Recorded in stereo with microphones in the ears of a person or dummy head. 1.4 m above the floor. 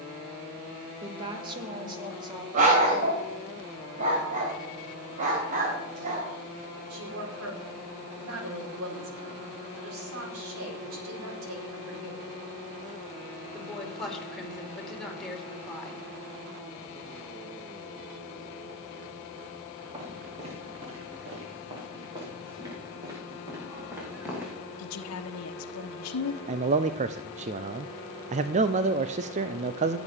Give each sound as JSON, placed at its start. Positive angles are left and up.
{"t": 1.0, "sound": "a woman speaking", "side_deg": -30, "distance_m": 2.5}
{"t": 2.5, "sound": "a dog barking", "side_deg": -40, "distance_m": 3.5}
{"t": 6.9, "sound": "a woman speaking", "side_deg": -90, "distance_m": 4.5}
{"t": 13.5, "sound": "a woman speaking", "side_deg": -5, "distance_m": 4.0}
{"t": 19.9, "sound": "footsteps", "side_deg": -30, "distance_m": 7.5}
{"t": 24.8, "sound": "a woman speaking", "side_deg": 80, "distance_m": 1.2}
{"t": 26.5, "sound": "a man speaking", "side_deg": -40, "distance_m": 0.6}